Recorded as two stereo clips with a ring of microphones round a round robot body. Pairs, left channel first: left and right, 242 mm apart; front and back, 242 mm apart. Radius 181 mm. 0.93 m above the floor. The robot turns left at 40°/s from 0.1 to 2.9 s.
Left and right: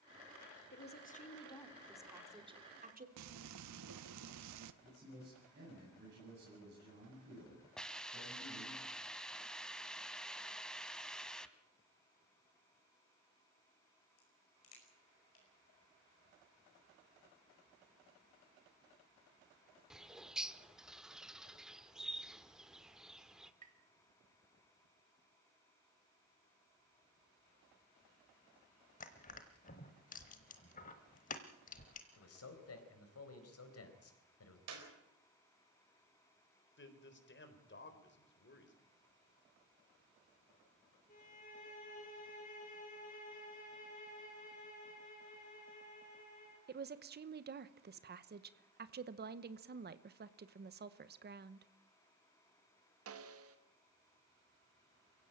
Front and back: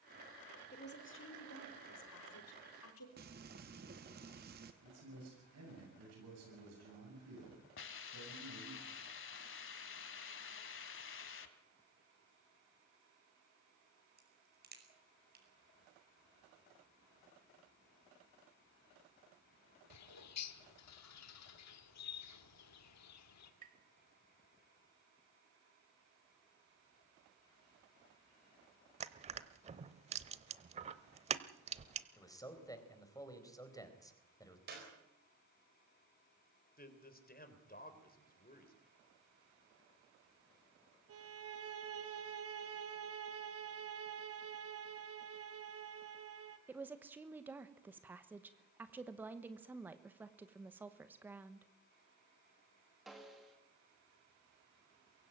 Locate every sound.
0.7 s a woman speaking: 50° left, 3 m; by 3.1 s 40° right, 3 m
3.2 s frying: 115° right, 0.6 m
4.8 s a man speaking: 150° right, 8.5 m
7.8 s a hiss: 5° left, 1.1 m
14.2 s a crack: 135° left, 5.5 m
19.9 s a bird: 5° right, 1.2 m
23.6 s tapping: 140° right, 0.8 m
29.0 s crushing: 135° left, 0.8 m
32.2 s a man speaking: 75° left, 4 m
34.7 s a clap: 120° right, 4 m
36.8 s a man speaking: 50° left, 4 m
41.1 s a violin: 160° left, 1.8 m
46.7 s a woman speaking: 100° right, 1.0 m
53.1 s a snare drum: 90° right, 1.7 m